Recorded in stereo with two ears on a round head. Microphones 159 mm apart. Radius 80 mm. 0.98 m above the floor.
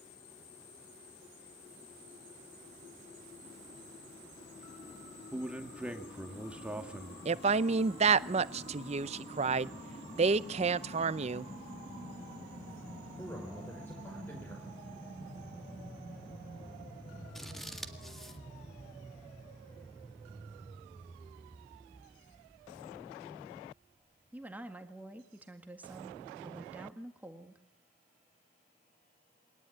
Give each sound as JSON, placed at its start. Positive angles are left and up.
{"t": 5.3, "sound": "a man speaking", "side_deg": -5, "distance_m": 2.0}
{"t": 7.2, "sound": "a woman speaking", "side_deg": -35, "distance_m": 0.6}
{"t": 13.2, "sound": "a man speaking", "side_deg": 10, "distance_m": 4.5}
{"t": 17.4, "sound": "scissors", "side_deg": 0, "distance_m": 1.8}
{"t": 24.3, "sound": "a woman speaking", "side_deg": -10, "distance_m": 1.8}